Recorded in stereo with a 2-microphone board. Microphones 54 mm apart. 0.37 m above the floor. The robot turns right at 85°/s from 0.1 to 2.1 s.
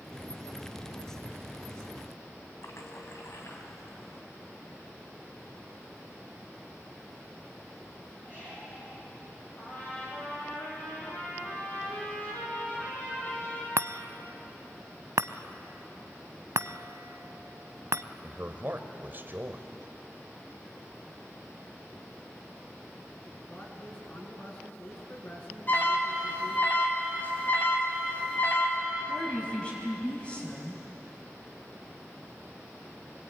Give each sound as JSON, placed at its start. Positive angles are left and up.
{"t": 2.6, "sound": "a splash", "side_deg": 65, "distance_m": 3.0}
{"t": 8.2, "sound": "a squeak", "side_deg": 40, "distance_m": 7.5}
{"t": 9.6, "sound": "a trumpet", "side_deg": 35, "distance_m": 6.0}
{"t": 13.8, "sound": "a chime", "side_deg": -75, "distance_m": 0.5}
{"t": 18.2, "sound": "a man speaking", "side_deg": -40, "distance_m": 1.5}
{"t": 23.5, "sound": "a man speaking", "side_deg": 35, "distance_m": 4.5}
{"t": 25.7, "sound": "an alarm", "side_deg": 35, "distance_m": 4.5}
{"t": 29.1, "sound": "a woman speaking", "side_deg": 20, "distance_m": 2.5}